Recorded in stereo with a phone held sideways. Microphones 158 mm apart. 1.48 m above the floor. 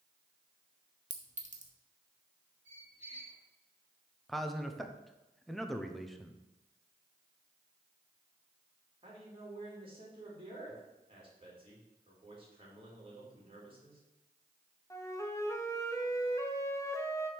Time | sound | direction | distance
1.1 | a clink | 50° right (ahead or behind) | 1.1 m
2.6 | a squeak | 45° left (ahead or behind) | 4 m
4.3 | a man speaking | centre (ahead or behind) | 0.8 m
9.0 | a man speaking | 35° right (ahead or behind) | 3 m
14.9 | a flute | 20° left (ahead or behind) | 0.9 m